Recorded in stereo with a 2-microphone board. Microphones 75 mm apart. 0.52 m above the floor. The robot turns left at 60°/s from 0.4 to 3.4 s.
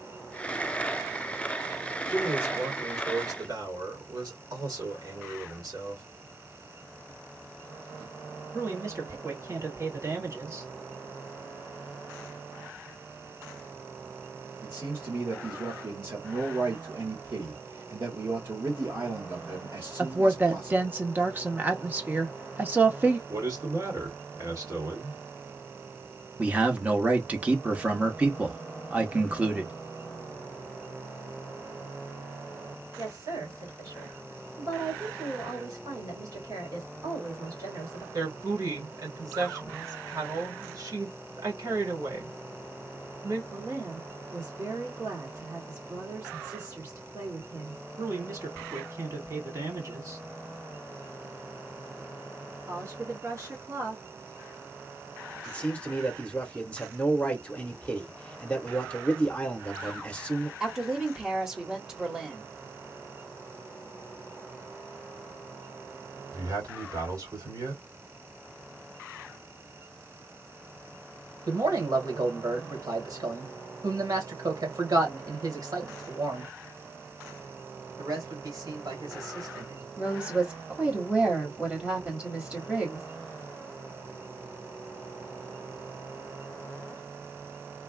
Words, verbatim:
Phineas, walking towards the bower, was also angry at himself. Really, Mister Pickwick can't have paid the damages. It seems to me that these ruffians have no right to any pity, and that we ought to rid the island of them as soon Avoid as that possible. dense and darksome atmosphere. I saw a fig- What is the matter? Asked Owen. We have no right to keep her from her people, I concluded. Yes, sir, said Fisher. But I think you will always find that Mister Carrot is always most generous about their booty and possessions, cattle, sheep. I carried away. Mick Lamb was very glad to have his brothers and sisters to play with him. Really, Mister Pickwick can't have paid the damages. Polish with a brush or cloth. It seems to me that these ruffians have no right to any pity, and that we ought to rid the island of them as soon as... After leaving Paris, we went to Berlin. Have you had any battles with him yet? Good morning, lovely golden bird, replied the scullion, whom the master cook had forgotten in his excitement to warm. The rest would be seen by his assistant. Rose was quite aware of what had happened to Mister Briggs.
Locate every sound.
2.1 s a man speaking: 20° right, 2.5 m; by 6.0 s 100° right, 2.5 m
8.5 s a man speaking: 40° right (ahead or behind), 2 m
14.6 s a man speaking: 60° right (ahead or behind), 1.5 m
20.0 s a woman speaking: 25° right (ahead or behind), 0.8 m
23.3 s a man speaking: 55° right (ahead or behind), 2.0 m
26.4 s a man speaking: 20° right (ahead or behind), 0.8 m
33.0 s a woman speaking: 60° right (ahead or behind), 2.5 m
38.1 s a woman speaking: 55° right (ahead or behind), 1.9 m
43.5 s a woman speaking: 45° right (ahead or behind), 1.7 m
48.0 s a man speaking: 45° right (ahead or behind), 2.0 m
52.7 s a woman speaking: 45° right (ahead or behind), 1.6 m
55.5 s a man speaking: 15° left (ahead or behind), 1.0 m
60.6 s a woman speaking: 10° right (ahead or behind), 1.3 m
66.3 s a man speaking: 55° right (ahead or behind), 2.5 m
71.5 s a man speaking: 60° right (ahead or behind), 1.7 m
78.0 s a man speaking: 60° right (ahead or behind), 2.5 m
80.0 s a woman speaking: 15° right (ahead or behind), 1.5 m